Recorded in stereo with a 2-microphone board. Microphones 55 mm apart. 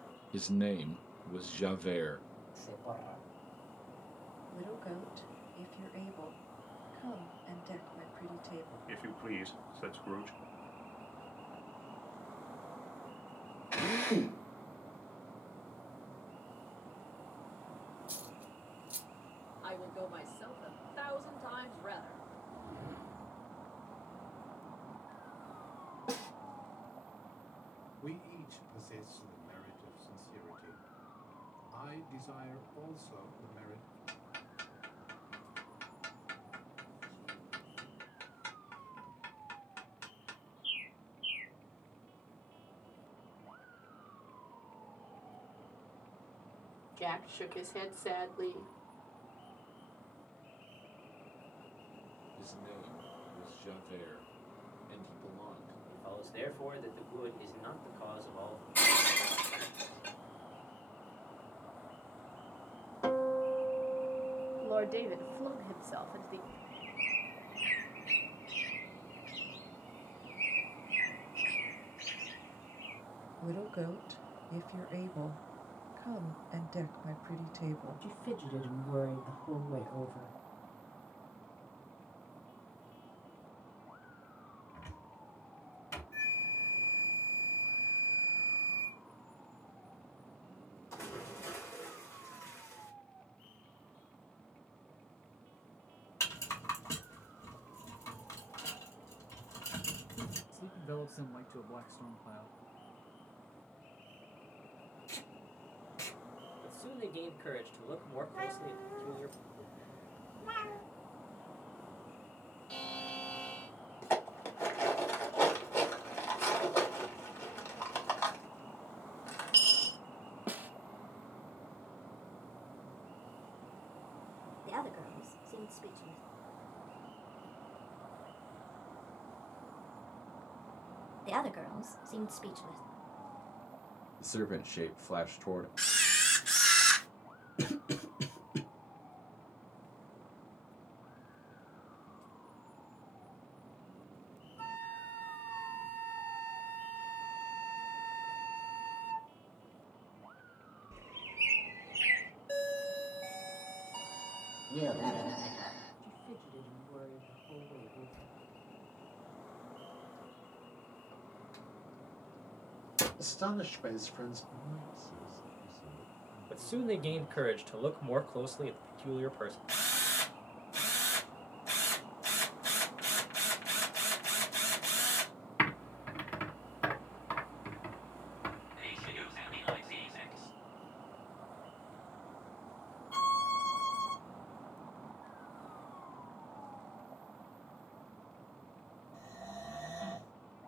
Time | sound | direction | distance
0.3 | a man speaking | 20° left (ahead or behind) | 0.5 m
2.5 | a man speaking | 70° left (ahead or behind) | 2.5 m
4.5 | a woman speaking | 50° left (ahead or behind) | 1.9 m
8.9 | a man speaking | 25° left (ahead or behind) | 1.2 m
13.7 | a drill | 45° left (ahead or behind) | 1.6 m
18.1 | a dropped coin | 30° right (ahead or behind) | 0.7 m
19.6 | a woman speaking | 70° left (ahead or behind) | 3 m
22.5 | a whoosh | 60° right (ahead or behind) | 0.6 m
26.1 | a snare drum | 70° left (ahead or behind) | 2.5 m
28.0 | a man speaking | 70° left (ahead or behind) | 1.5 m
34.1 | ticking | 50° left (ahead or behind) | 1.4 m
40.6 | a bird | 10° right (ahead or behind) | 0.7 m
47.0 | a woman speaking | 75° left (ahead or behind) | 3.5 m
52.4 | a man speaking | 40° left (ahead or behind) | 1.8 m
55.9 | a man speaking | 80° left | 3.5 m
58.8 | breaking glass | 40° left (ahead or behind) | 0.6 m
63.0 | a guitar | 70° left (ahead or behind) | 3 m
64.6 | a woman speaking | 50° right (ahead or behind) | 0.6 m
66.5 | a bird | 65° left (ahead or behind) | 3.5 m
73.4 | a woman speaking | 70° right (ahead or behind) | 0.7 m
78.0 | a woman speaking | 35° left (ahead or behind) | 1.9 m
84.7 | a cupboard door | 75° left (ahead or behind) | 3.5 m
86.1 | a flute | 50° left (ahead or behind) | 2.5 m
90.9 | a splash | 60° left (ahead or behind) | 2.5 m
96.2 | a rattle | 75° left (ahead or behind) | 1.8 m
100.5 | a man speaking | 60° left (ahead or behind) | 0.8 m
105.1 | tape being pulled | 80° left | 1.0 m
106.6 | a man speaking | 45° left (ahead or behind) | 1.2 m
108.3 | a cat meowing | 35° left (ahead or behind) | 2.0 m
112.7 | a buzzer | 15° left (ahead or behind) | 0.7 m
114.0 | dishes clattering | 50° left (ahead or behind) | 1.3 m
120.5 | a snare drum | 30° right (ahead or behind) | 0.6 m
124.7 | a woman speaking | 60° right (ahead or behind) | 0.6 m
131.3 | a woman speaking | centre (ahead or behind) | 1.2 m
134.2 | a man speaking | 65° left (ahead or behind) | 0.6 m
135.8 | a camera shutter | 10° left (ahead or behind) | 0.9 m
137.6 | a cough | 55° left (ahead or behind) | 0.9 m
144.6 | a flute | 45° left (ahead or behind) | 0.9 m
150.9 | a bird | 80° right | 0.8 m
152.5 | a doorbell | 35° left (ahead or behind) | 1.3 m
156.0 | a woman speaking | 70° left (ahead or behind) | 2.5 m
158.1 | a door slam | 80° left | 0.8 m
163.2 | a man speaking | 75° left (ahead or behind) | 1.7 m
164.5 | a man speaking | 75° left (ahead or behind) | 3.5 m
166.5 | a man speaking | 10° right (ahead or behind) | 1.0 m
169.7 | a drill | 65° left (ahead or behind) | 1.8 m
175.6 | typing on a keyboard | 40° left (ahead or behind) | 2.0 m
178.8 | whispering | 15° left (ahead or behind) | 0.6 m
183.1 | a violin | 50° left (ahead or behind) | 3 m
189.1 | snoring | 65° left (ahead or behind) | 2.5 m